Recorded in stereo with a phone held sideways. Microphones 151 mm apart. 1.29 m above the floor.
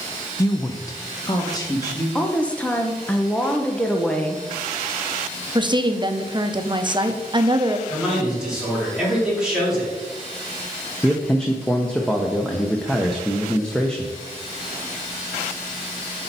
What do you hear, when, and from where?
0.4 s a woman speaking: 20° left (ahead or behind), 0.6 m; by 2.0 s 25° left (ahead or behind), 2 m
2.1 s a woman speaking: 5° left (ahead or behind), 1.0 m
5.5 s a woman speaking: 30° right (ahead or behind), 0.7 m
7.9 s a man speaking: 5° right (ahead or behind), 3.5 m
11.0 s a man speaking: 5° left (ahead or behind), 0.8 m